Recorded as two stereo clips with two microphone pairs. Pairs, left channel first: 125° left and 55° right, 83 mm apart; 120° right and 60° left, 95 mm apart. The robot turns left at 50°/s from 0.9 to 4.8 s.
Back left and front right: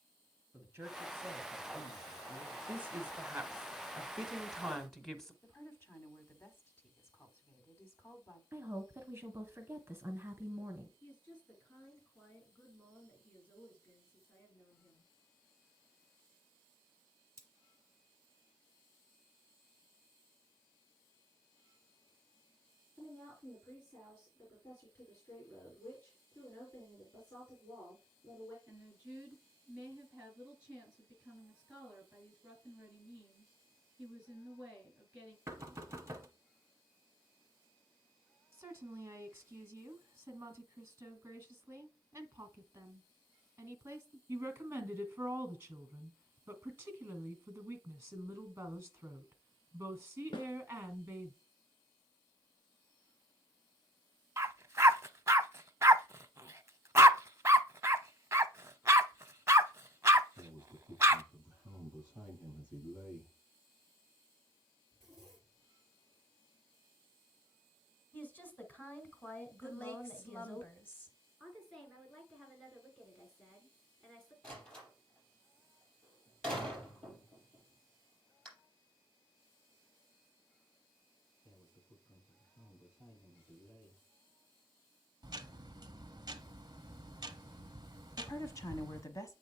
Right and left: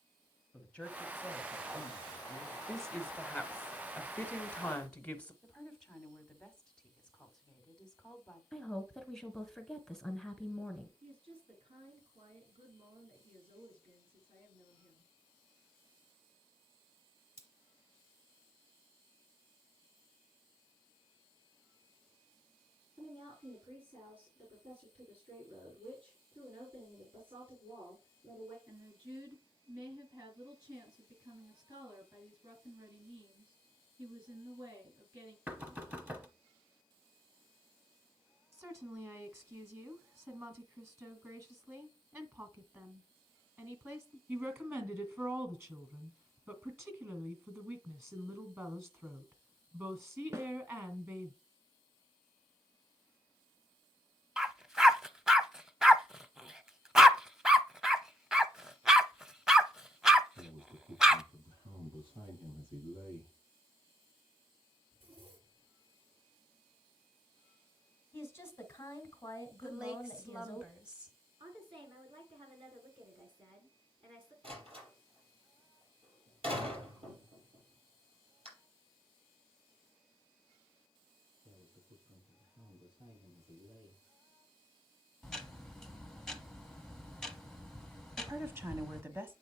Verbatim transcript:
for the church itself. This is perhaps a fitting time to give some... The part of China where the best tea is cultivated is called by... I hope that we shall both forget this unhappy morning. He is just the kind, quiet, good man that he has always been since I have known him. Coming out from the priest's house, the professor took a straight road, which, through an opening in the basaltic wall, led away. And though Jude may have had little chance of becoming a scholar by these rough and ready means, he was in the way of getting... Certainly I excuse you, said Monte Cristo graciously, and pocket them. And he placed them... He recommended it for all the children, but particularly for the weakness in little Bella's throat, both sea air and bathing. There was the footprint of the hound beside him as he lay. He is just the kind, quiet, good man that he slumbers. All the same, I would like to have another look at it, I said, and I slipped... There was the footprint of the hound beside him as he lay. The part of China where the best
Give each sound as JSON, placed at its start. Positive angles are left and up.
{"t": 0.5, "sound": "a man speaking", "azimuth_deg": -60, "distance_m": 1.3}
{"t": 2.7, "sound": "a woman speaking", "azimuth_deg": -50, "distance_m": 1.0}
{"t": 5.4, "sound": "a woman speaking", "azimuth_deg": 165, "distance_m": 1.6}
{"t": 8.5, "sound": "a woman speaking", "azimuth_deg": -40, "distance_m": 1.2}
{"t": 11.0, "sound": "a woman speaking", "azimuth_deg": 55, "distance_m": 4.5}
{"t": 17.4, "sound": "cutlery clinking", "azimuth_deg": 0, "distance_m": 1.8}
{"t": 23.0, "sound": "a woman speaking", "azimuth_deg": 60, "distance_m": 3.5}
{"t": 28.7, "sound": "a woman speaking", "azimuth_deg": 20, "distance_m": 4.0}
{"t": 35.5, "sound": "knocking", "azimuth_deg": -10, "distance_m": 1.1}
{"t": 38.5, "sound": "a woman speaking", "azimuth_deg": 5, "distance_m": 1.8}
{"t": 44.3, "sound": "a woman speaking", "azimuth_deg": 0, "distance_m": 2.0}
{"t": 50.3, "sound": "a snare drum", "azimuth_deg": 120, "distance_m": 1.0}
{"t": 54.4, "sound": "a dog barking", "azimuth_deg": -25, "distance_m": 0.5}
{"t": 60.4, "sound": "a man speaking", "azimuth_deg": 20, "distance_m": 6.0}
{"t": 64.9, "sound": "a zipper", "azimuth_deg": 40, "distance_m": 5.0}
{"t": 68.1, "sound": "a woman speaking", "azimuth_deg": -170, "distance_m": 1.5}
{"t": 69.6, "sound": "a woman speaking", "azimuth_deg": 125, "distance_m": 1.5}
{"t": 71.4, "sound": "a woman speaking", "azimuth_deg": 40, "distance_m": 3.5}
{"t": 74.4, "sound": "a door slam", "azimuth_deg": 45, "distance_m": 4.5}
{"t": 81.4, "sound": "a man speaking", "azimuth_deg": 25, "distance_m": 6.5}
{"t": 85.2, "sound": "ticking", "azimuth_deg": -40, "distance_m": 0.7}
{"t": 88.2, "sound": "a woman speaking", "azimuth_deg": 115, "distance_m": 1.3}